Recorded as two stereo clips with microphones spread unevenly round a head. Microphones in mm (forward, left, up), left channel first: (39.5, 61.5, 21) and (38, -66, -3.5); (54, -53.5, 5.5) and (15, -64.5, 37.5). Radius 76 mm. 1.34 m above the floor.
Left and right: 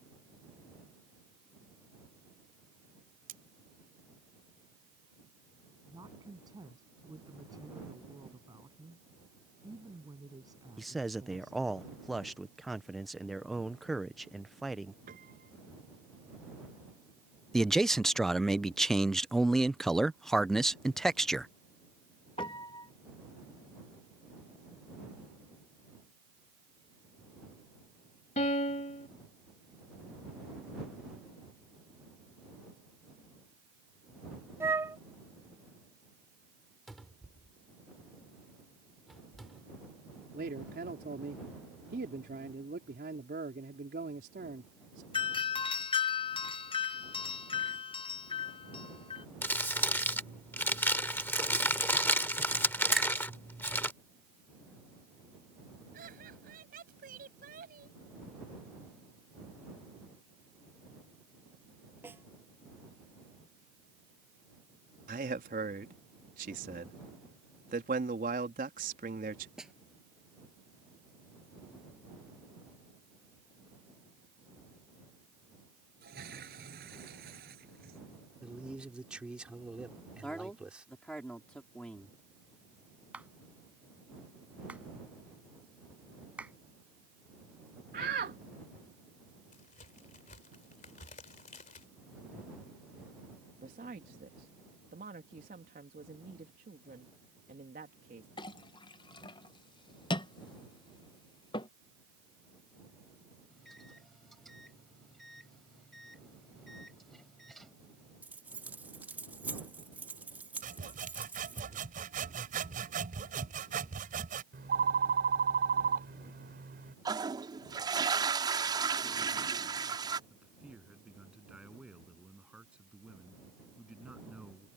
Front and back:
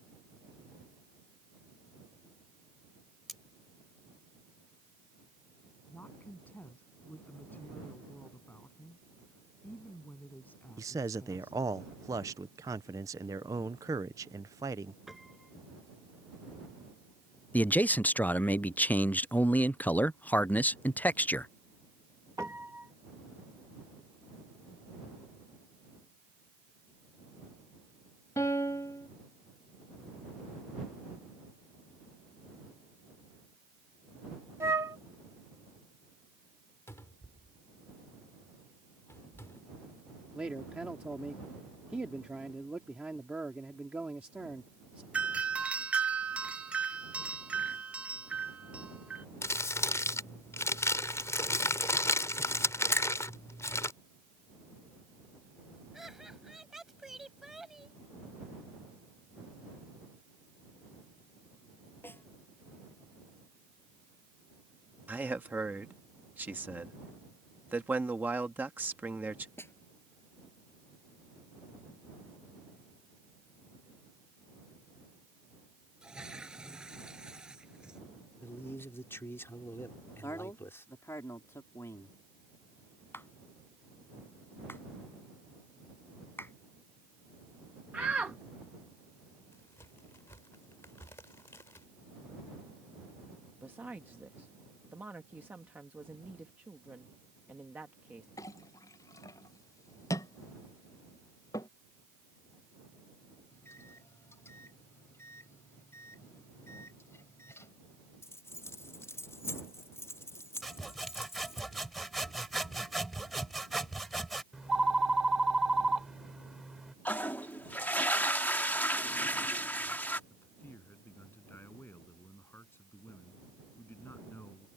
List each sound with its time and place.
3.3 s cutlery clinking: 85° right
5.9 s a woman speaking: 30° right
10.8 s a man speaking: straight behind
15.1 s a piano: 80° right
17.5 s a man speaking: straight ahead
22.4 s a piano: 150° left
28.4 s a piano: 70° left
34.6 s a flute: 165° right
36.9 s a cupboard door: straight ahead
40.3 s a man speaking: 115° right
45.1 s a doorbell: 80° left
49.4 s crumpling: 15° left
52.9 s a finger snap: straight ahead
55.9 s laughter: 90° right
62.0 s a snare drum: 15° right
65.1 s a man speaking: 125° right
69.6 s a snare drum: 5° right
76.0 s a toilet flushing: 110° right
78.4 s a man speaking: 5° right
80.2 s a man speaking: 10° left
83.1 s a clap: 10° right
87.9 s a shout: 115° right
89.5 s a crack: 70° left
93.6 s a woman speaking: 120° right
98.4 s a clink: 50° left
103.5 s a microwave: 5° left
108.2 s keys jangling: 10° right
110.6 s sawing: 75° right
114.5 s a phone ringing: 95° right
117.0 s a toilet flushing: 35° right
120.3 s a man speaking: 10° right